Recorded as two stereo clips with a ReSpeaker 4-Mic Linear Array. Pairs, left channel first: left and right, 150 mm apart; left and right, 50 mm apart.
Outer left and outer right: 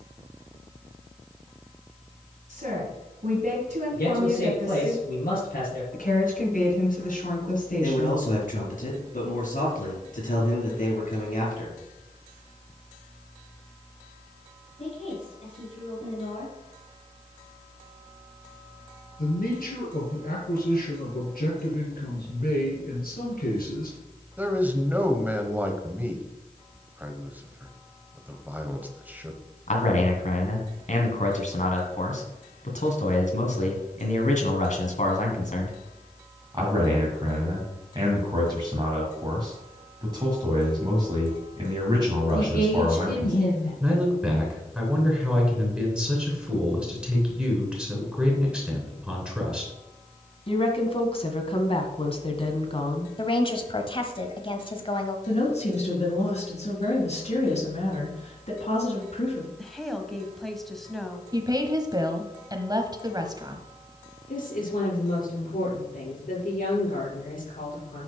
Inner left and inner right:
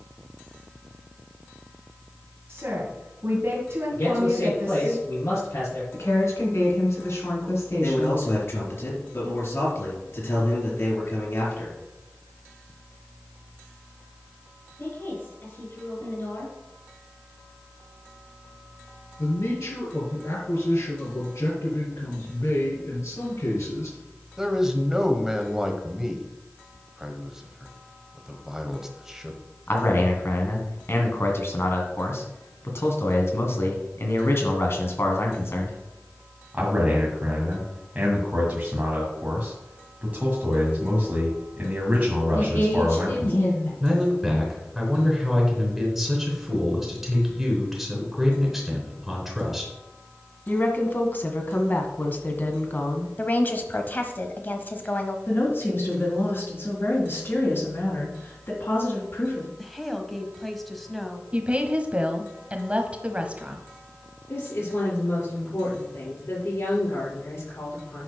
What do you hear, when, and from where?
2.5 s a woman speaking: 50° right (ahead or behind), 2.5 m
3.9 s a man speaking: 70° left (ahead or behind), 5 m
5.9 s a woman speaking: 65° left (ahead or behind), 3.5 m
7.8 s a man speaking: 60° left (ahead or behind), 4.5 m
14.8 s a woman speaking: 45° left (ahead or behind), 4.5 m
19.2 s a man speaking: 75° left (ahead or behind), 5 m
24.4 s a man speaking: 10° right (ahead or behind), 1.2 m
29.7 s a man speaking: 55° left (ahead or behind), 2 m
36.5 s a man speaking: 30° right (ahead or behind), 2 m
42.3 s a woman speaking: 75° left (ahead or behind), 4.5 m
43.8 s a man speaking: 10° right (ahead or behind), 3 m
50.5 s a woman speaking: 40° left (ahead or behind), 1.6 m
53.2 s a woman speaking: 35° left (ahead or behind), 1.3 m
55.3 s a woman speaking: 50° left (ahead or behind), 3 m
59.6 s a woman speaking: centre (ahead or behind), 1.3 m
61.3 s a woman speaking: 25° right (ahead or behind), 1.2 m
64.3 s a woman speaking: 60° left (ahead or behind), 5 m